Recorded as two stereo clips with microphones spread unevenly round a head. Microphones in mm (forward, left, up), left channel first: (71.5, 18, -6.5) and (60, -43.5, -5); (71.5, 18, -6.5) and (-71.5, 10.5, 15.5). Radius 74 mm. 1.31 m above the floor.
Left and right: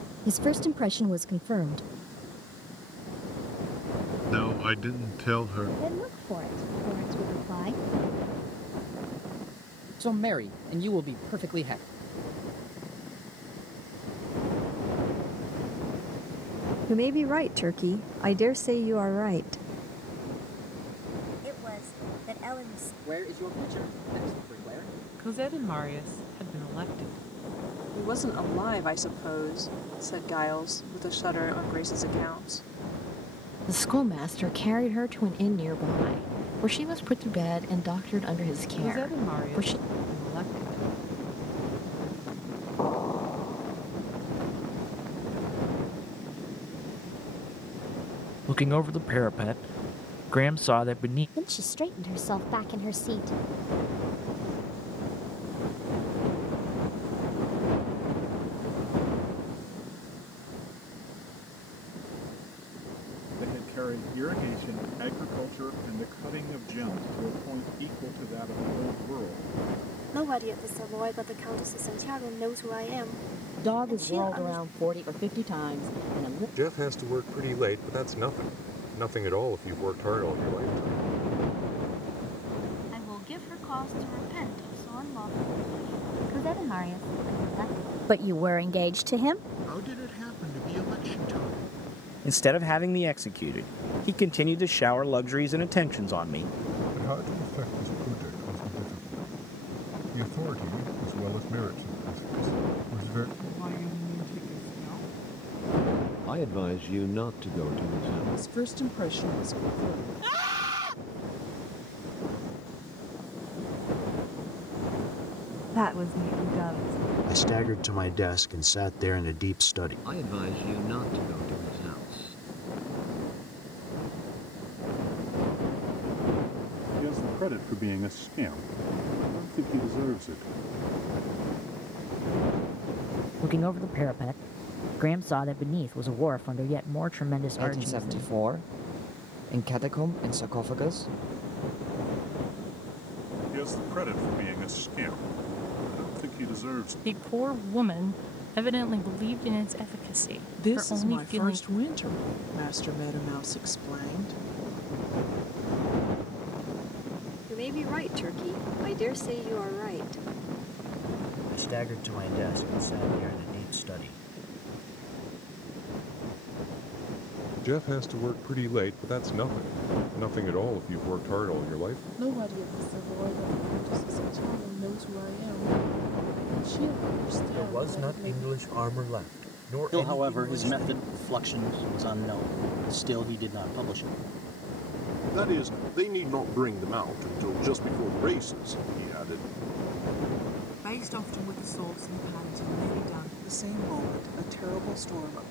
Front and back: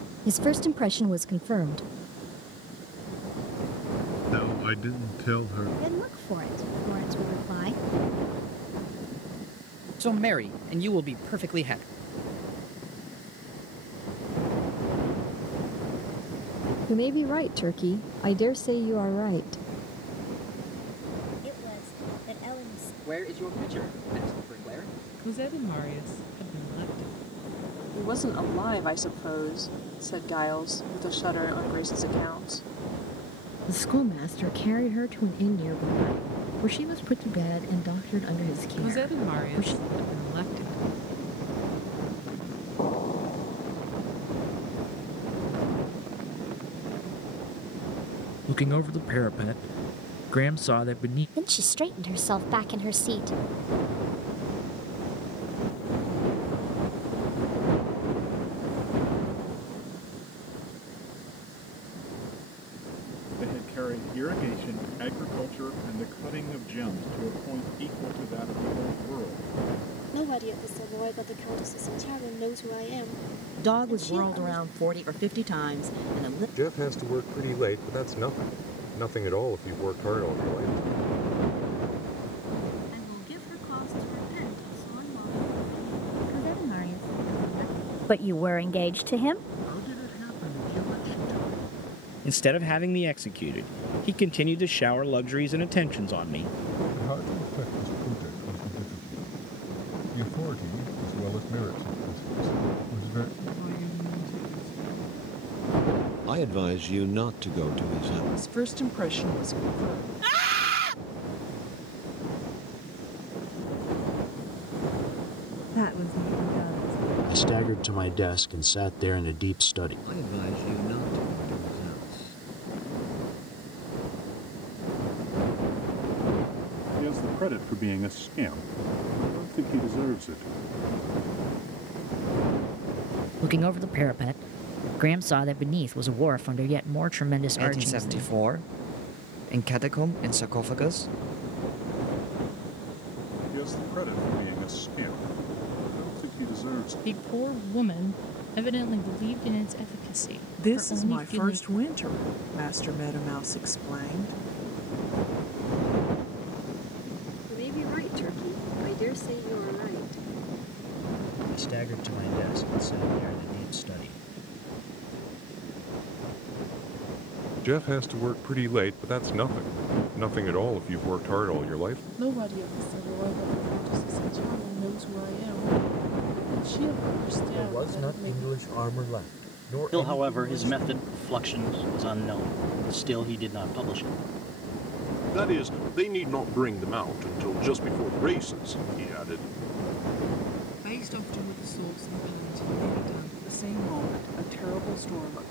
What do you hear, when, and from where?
0.3 s a woman speaking: 110° right
4.3 s a man speaking: 20° right
5.8 s a woman speaking: 160° right
10.0 s a man speaking: 130° right
16.9 s a woman speaking: 55° right
21.4 s a woman speaking: 50° right
23.1 s a man speaking: 90° right
25.2 s a woman speaking: 35° right
27.9 s a woman speaking: 65° left
33.7 s a woman speaking: 5° right
38.8 s a woman speaking: 165° left
42.8 s an explosion: 50° left
48.5 s a man speaking: 10° left
51.4 s a woman speaking: 120° left
63.4 s a man speaking: 75° right
70.1 s a woman speaking: 45° right
73.6 s a woman speaking: 155° right
76.6 s a man speaking: 70° right
82.9 s a woman speaking: 10° left
86.3 s a woman speaking: 35° right
88.1 s a woman speaking: 70° right
89.7 s a man speaking: 10° right
92.2 s a man speaking: 40° left
97.0 s a man speaking: 65° right
103.4 s a woman speaking: 20° left
106.3 s a man speaking: 145° left
108.3 s a woman speaking: 90° left
110.2 s a scream: 145° right
115.8 s a woman speaking: 30° right
117.3 s a man speaking: 60° left
120.0 s a man speaking: 35° right
127.0 s a man speaking: 120° right
133.4 s a man speaking: 150° left
137.6 s a man speaking: 135° right
143.5 s a man speaking: 60° right
147.1 s a woman speaking: 40° right
150.6 s a woman speaking: 75° left
157.5 s a woman speaking: 5° right
161.5 s a man speaking: 25° left
167.7 s a man speaking: 100° left
172.2 s a woman speaking: 115° right
177.6 s a man speaking: 70° right
179.9 s a man speaking: 95° right
185.3 s a man speaking: 90° right
190.8 s a woman speaking: 30° left
193.4 s a woman speaking: 80° right